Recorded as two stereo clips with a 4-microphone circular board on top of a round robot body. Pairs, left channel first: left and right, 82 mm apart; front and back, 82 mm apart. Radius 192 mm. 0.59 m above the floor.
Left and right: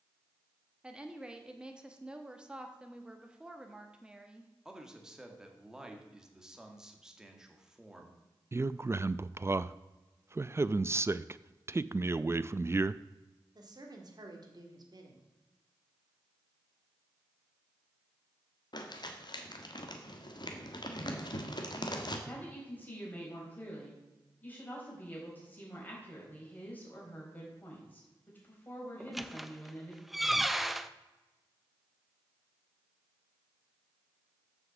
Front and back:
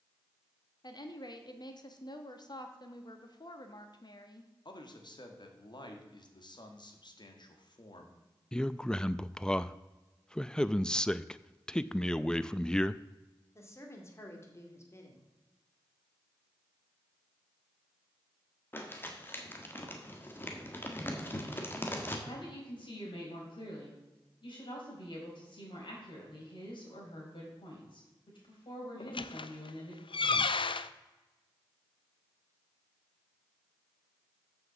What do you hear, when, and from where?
0.8 s a woman speaking: 10° right, 1.6 m
4.7 s a man speaking: 5° right, 1.9 m
8.5 s a man speaking: 70° right, 0.6 m
13.6 s a woman speaking: 55° right, 2 m
18.7 s crumpling: 65° left, 1.5 m
22.3 s a woman speaking: 20° left, 4.5 m
29.0 s a squeak: straight ahead, 0.5 m